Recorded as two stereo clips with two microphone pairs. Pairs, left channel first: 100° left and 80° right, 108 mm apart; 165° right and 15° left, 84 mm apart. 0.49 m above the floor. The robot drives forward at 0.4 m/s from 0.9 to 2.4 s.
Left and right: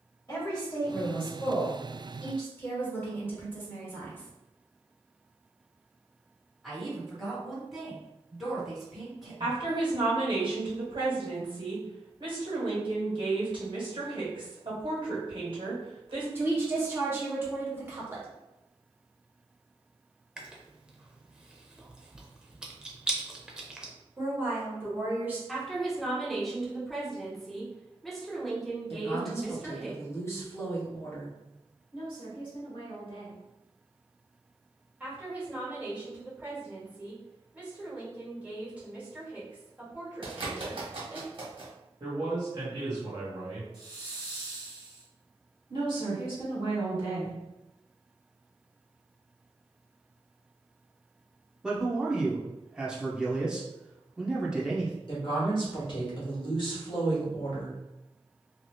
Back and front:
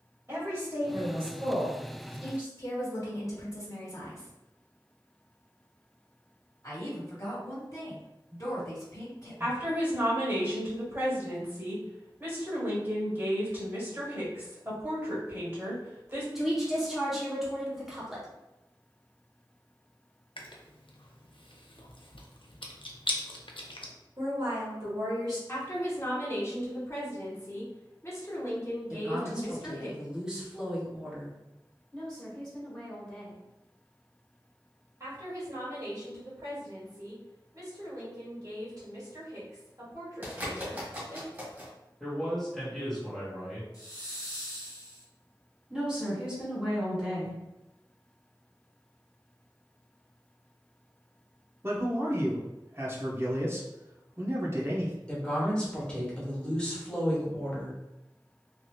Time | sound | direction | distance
0.3 | a woman speaking | 50° left | 1.6 m
2.6 | a woman speaking | 160° left | 1.3 m
6.6 | a woman speaking | 170° right | 1.8 m
9.4 | a woman speaking | 50° right | 1.6 m
16.4 | a woman speaking | 75° right | 0.9 m
20.4 | chewing | 165° right | 0.5 m
24.2 | a woman speaking | 10° right | 1.5 m
25.5 | a woman speaking | 175° right | 1.0 m
28.9 | a woman speaking | 85° left | 0.9 m
31.9 | a woman speaking | 125° left | 1.4 m
35.0 | a woman speaking | 10° right | 1.9 m
40.2 | a bird | 55° right | 1.5 m
42.0 | a man speaking | 80° right | 1.6 m
43.7 | a hiss | 130° right | 1.1 m
45.7 | a woman speaking | 65° right | 1.8 m
51.6 | a man speaking | 5° right | 0.7 m
55.1 | a woman speaking | 120° left | 1.2 m